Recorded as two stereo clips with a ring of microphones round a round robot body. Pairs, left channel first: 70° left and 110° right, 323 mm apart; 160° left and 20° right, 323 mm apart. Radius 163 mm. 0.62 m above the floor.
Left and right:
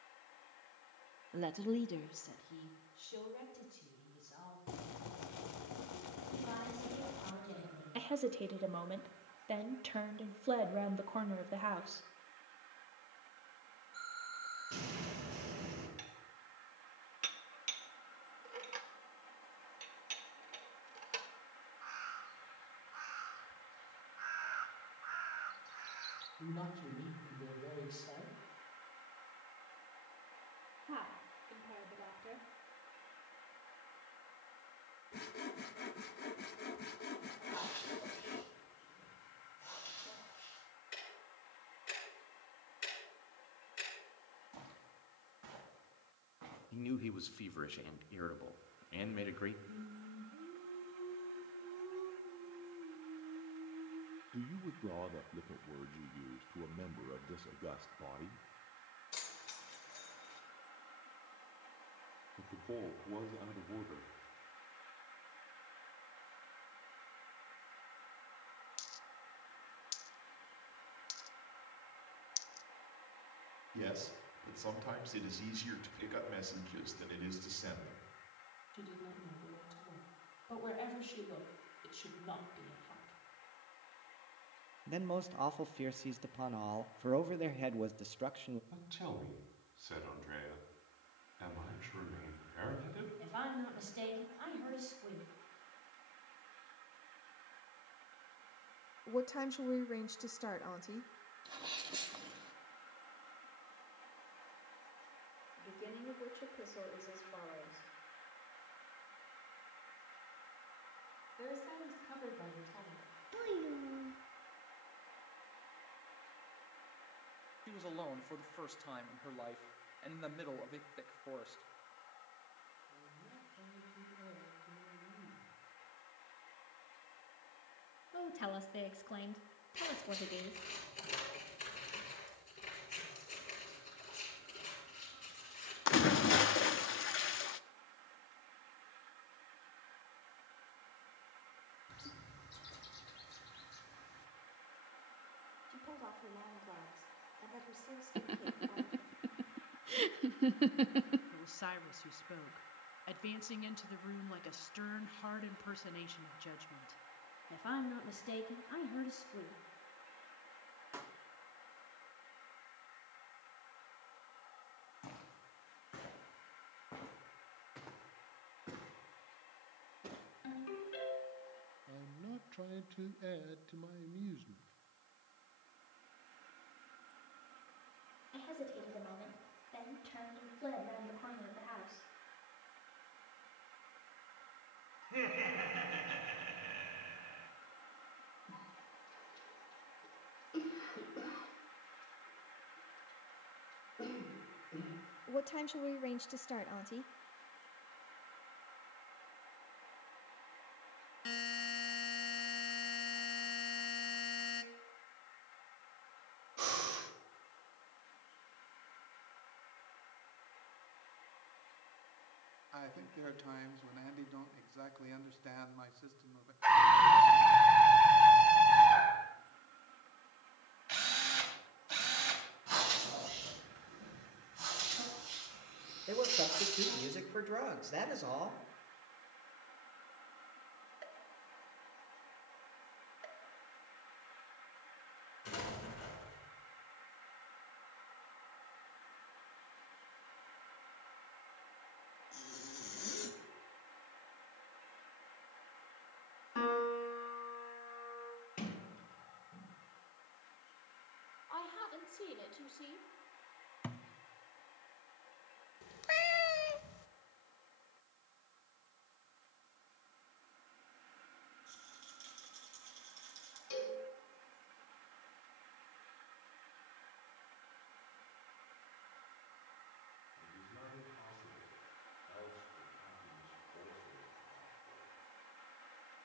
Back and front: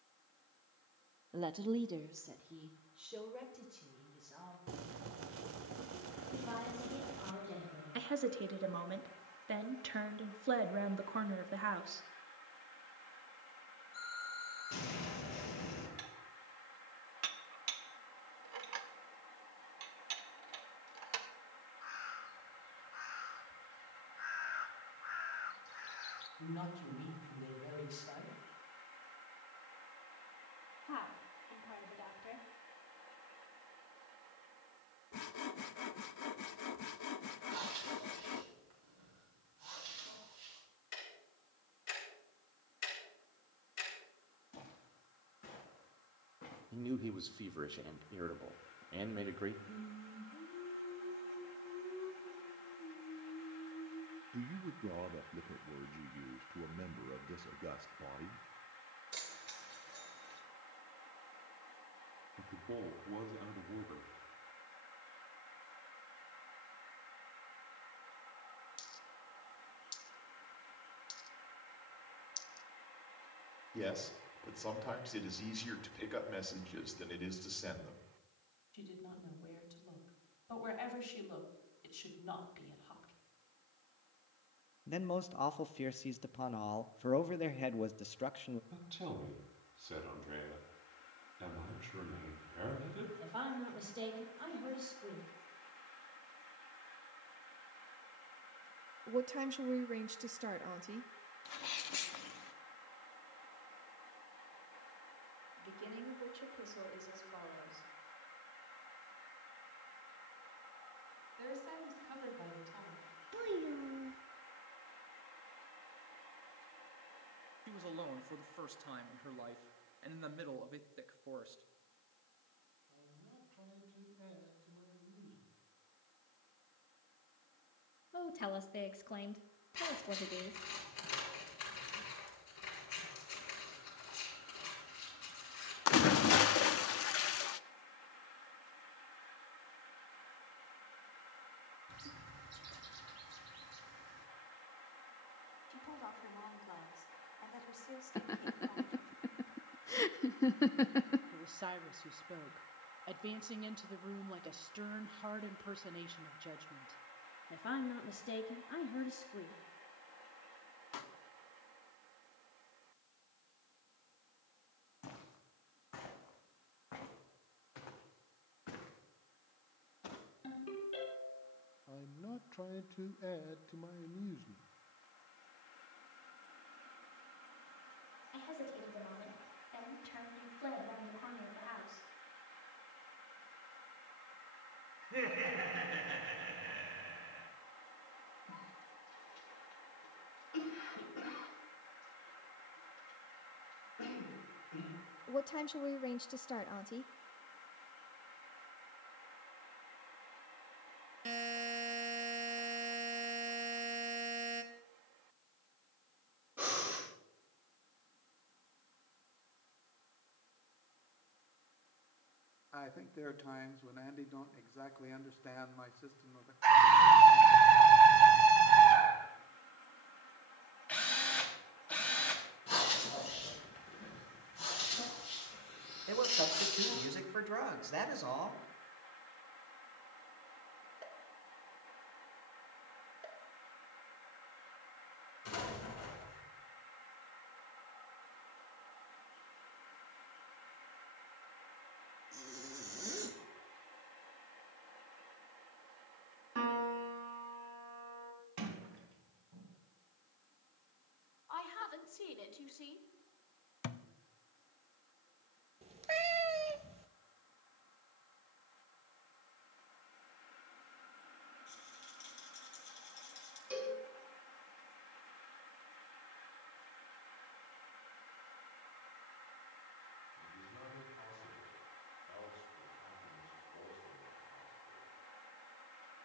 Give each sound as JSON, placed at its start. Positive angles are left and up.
{"t": 1.3, "sound": "a woman speaking", "azimuth_deg": -90, "distance_m": 0.6}
{"t": 4.7, "sound": "boiling", "azimuth_deg": 30, "distance_m": 0.7}
{"t": 6.3, "sound": "a woman speaking", "azimuth_deg": 60, "distance_m": 7.0}
{"t": 8.0, "sound": "a woman speaking", "azimuth_deg": -50, "distance_m": 1.1}
{"t": 13.9, "sound": "an explosion", "azimuth_deg": -160, "distance_m": 4.5}
{"t": 16.0, "sound": "dishes clattering", "azimuth_deg": -45, "distance_m": 1.2}
{"t": 21.8, "sound": "a bird", "azimuth_deg": -150, "distance_m": 1.2}
{"t": 26.4, "sound": "a man speaking", "azimuth_deg": 145, "distance_m": 5.0}
{"t": 30.9, "sound": "a woman speaking", "azimuth_deg": 180, "distance_m": 1.5}
{"t": 35.1, "sound": "sawing", "azimuth_deg": 125, "distance_m": 0.7}
{"t": 37.5, "sound": "breathing", "azimuth_deg": -15, "distance_m": 7.5}
{"t": 40.9, "sound": "ticking", "azimuth_deg": 125, "distance_m": 6.5}
{"t": 44.5, "sound": "footsteps", "azimuth_deg": -135, "distance_m": 8.5}
{"t": 46.7, "sound": "a man speaking", "azimuth_deg": 50, "distance_m": 1.0}
{"t": 49.7, "sound": "singing", "azimuth_deg": -140, "distance_m": 1.9}
{"t": 54.3, "sound": "a man speaking", "azimuth_deg": -55, "distance_m": 0.6}
{"t": 59.1, "sound": "keys jangling", "azimuth_deg": 35, "distance_m": 2.0}
{"t": 62.4, "sound": "a man speaking", "azimuth_deg": -40, "distance_m": 1.2}
{"t": 68.8, "sound": "a dropped coin", "azimuth_deg": 80, "distance_m": 0.6}
{"t": 73.7, "sound": "a man speaking", "azimuth_deg": -115, "distance_m": 2.5}
{"t": 78.7, "sound": "a woman speaking", "azimuth_deg": 140, "distance_m": 4.5}
{"t": 84.9, "sound": "a man speaking", "azimuth_deg": -160, "distance_m": 0.5}
{"t": 88.7, "sound": "a man speaking", "azimuth_deg": -95, "distance_m": 4.0}
{"t": 93.2, "sound": "a woman speaking", "azimuth_deg": -95, "distance_m": 5.0}
{"t": 99.1, "sound": "a woman speaking", "azimuth_deg": 0, "distance_m": 0.7}
{"t": 101.5, "sound": "a sneeze", "azimuth_deg": 170, "distance_m": 1.4}
{"t": 105.6, "sound": "a woman speaking", "azimuth_deg": -15, "distance_m": 3.0}
{"t": 111.4, "sound": "a woman speaking", "azimuth_deg": -15, "distance_m": 5.5}
{"t": 113.3, "sound": "a child speaking", "azimuth_deg": -65, "distance_m": 1.0}
{"t": 117.7, "sound": "a man speaking", "azimuth_deg": -25, "distance_m": 1.0}
{"t": 122.9, "sound": "a man speaking", "azimuth_deg": -35, "distance_m": 7.5}
{"t": 128.1, "sound": "a woman speaking", "azimuth_deg": 105, "distance_m": 1.6}
{"t": 129.8, "sound": "scissors", "azimuth_deg": 135, "distance_m": 7.5}
{"t": 135.9, "sound": "a splash", "azimuth_deg": 115, "distance_m": 0.6}
{"t": 141.9, "sound": "a bird", "azimuth_deg": 10, "distance_m": 1.4}
{"t": 145.7, "sound": "a woman speaking", "azimuth_deg": 170, "distance_m": 2.0}
{"t": 148.2, "sound": "laughter", "azimuth_deg": -140, "distance_m": 0.5}
{"t": 151.3, "sound": "a woman speaking", "azimuth_deg": 50, "distance_m": 0.7}
{"t": 157.5, "sound": "a woman speaking", "azimuth_deg": 105, "distance_m": 1.0}
{"t": 160.9, "sound": "a pop", "azimuth_deg": 165, "distance_m": 1.2}
{"t": 165.0, "sound": "footsteps", "azimuth_deg": 110, "distance_m": 3.0}
{"t": 170.4, "sound": "a ringtone", "azimuth_deg": 85, "distance_m": 5.5}
{"t": 171.9, "sound": "a man speaking", "azimuth_deg": -130, "distance_m": 0.6}
{"t": 178.3, "sound": "a woman speaking", "azimuth_deg": 140, "distance_m": 5.0}
{"t": 185.0, "sound": "laughter", "azimuth_deg": -75, "distance_m": 1.7}
{"t": 188.5, "sound": "a cough", "azimuth_deg": 145, "distance_m": 6.0}
{"t": 195.3, "sound": "a woman speaking", "azimuth_deg": 105, "distance_m": 0.5}
{"t": 201.2, "sound": "a buzzer", "azimuth_deg": 40, "distance_m": 1.6}
{"t": 206.6, "sound": "breathing", "azimuth_deg": -105, "distance_m": 9.5}
{"t": 212.7, "sound": "a man speaking", "azimuth_deg": -120, "distance_m": 1.4}
{"t": 216.6, "sound": "a scream", "azimuth_deg": -25, "distance_m": 4.5}
{"t": 220.9, "sound": "a drill", "azimuth_deg": -115, "distance_m": 4.0}
{"t": 222.7, "sound": "breathing", "azimuth_deg": -130, "distance_m": 9.0}
{"t": 226.1, "sound": "a man speaking", "azimuth_deg": -45, "distance_m": 2.0}
{"t": 231.0, "sound": "a pop", "azimuth_deg": -95, "distance_m": 2.0}
{"t": 235.4, "sound": "an explosion", "azimuth_deg": 115, "distance_m": 7.5}
{"t": 242.3, "sound": "a zipper", "azimuth_deg": 55, "distance_m": 2.0}
{"t": 246.6, "sound": "a piano", "azimuth_deg": 25, "distance_m": 4.5}
{"t": 248.6, "sound": "a sliding door", "azimuth_deg": 0, "distance_m": 3.5}
{"t": 251.5, "sound": "a woman speaking", "azimuth_deg": 145, "distance_m": 1.9}
{"t": 253.8, "sound": "a thud", "azimuth_deg": 150, "distance_m": 0.6}
{"t": 255.8, "sound": "a cat meowing", "azimuth_deg": 45, "distance_m": 0.5}
{"t": 261.7, "sound": "a rattle", "azimuth_deg": -145, "distance_m": 4.5}
{"t": 263.7, "sound": "a cowbell", "azimuth_deg": 65, "distance_m": 5.0}
{"t": 270.4, "sound": "a man speaking", "azimuth_deg": 115, "distance_m": 8.0}